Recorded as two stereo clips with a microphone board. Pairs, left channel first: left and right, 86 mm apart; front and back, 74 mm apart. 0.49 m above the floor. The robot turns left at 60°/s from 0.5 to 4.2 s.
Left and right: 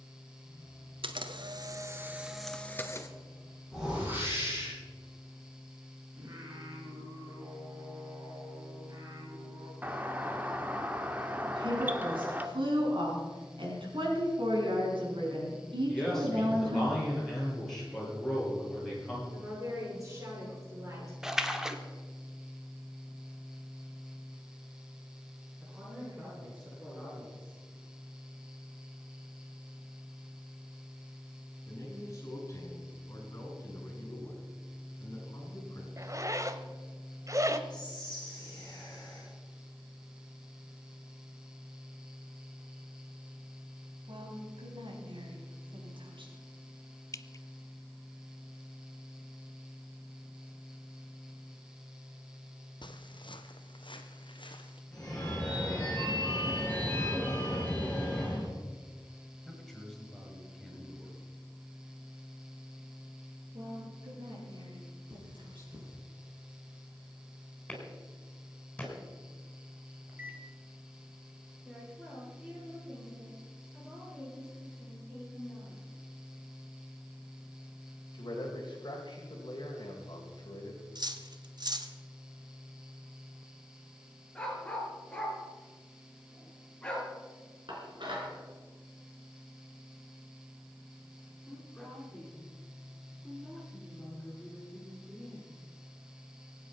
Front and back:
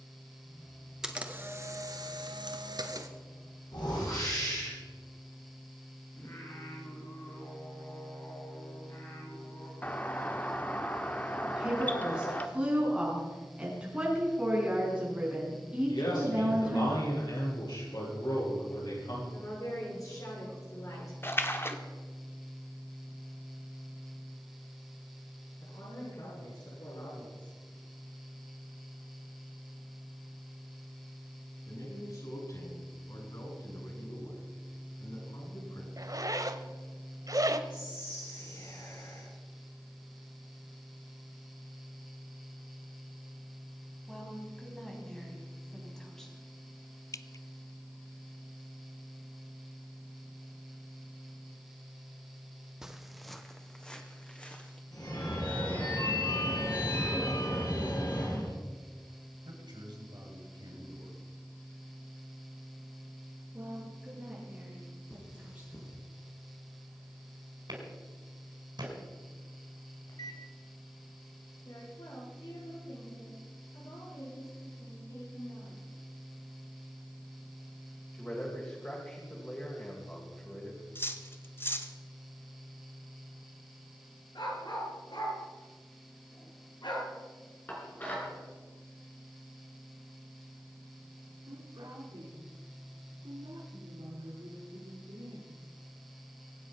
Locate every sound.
1.0 s a camera shutter: 95° right, 1.3 m; by 3.1 s 140° left, 1.3 m
3.7 s a whoosh: straight ahead, 8 m; by 4.7 s 25° right, 8 m
6.2 s singing: 45° right, 4.5 m
9.8 s a doorbell: 45° right, 1.2 m
11.5 s a woman speaking: 105° right, 6 m
15.9 s a man speaking: 5° left, 9 m
19.3 s a woman speaking: 40° right, 7.5 m
21.2 s a splash: 15° right, 1.3 m
25.6 s a man speaking: 15° right, 7 m
31.7 s a man speaking: 35° left, 6.5 m
36.0 s a zipper: 140° right, 0.9 m
37.7 s whispering: 10° left, 7.5 m
44.1 s a woman speaking: 85° right, 4 m
47.1 s dripping: 40° left, 0.5 m
52.8 s footsteps: 100° left, 1.0 m; by 54.8 s 70° left, 1.8 m
54.9 s a phone ringing: 15° left, 6 m
59.4 s a man speaking: straight behind, 8 m
63.5 s a woman speaking: 115° right, 7.5 m
65.1 s cutlery clinking: 45° right, 5 m
67.7 s a clap: 165° left, 4.5 m
70.1 s a microwave: 25° right, 2.5 m
71.7 s a woman speaking: 5° right, 9 m
78.1 s a man speaking: 60° left, 2.5 m
81.0 s cutlery clinking: 60° right, 1.2 m
84.3 s a dog barking: 10° left, 3.5 m
87.7 s dishes clattering: 65° right, 5 m
91.5 s a woman speaking: 175° left, 4.5 m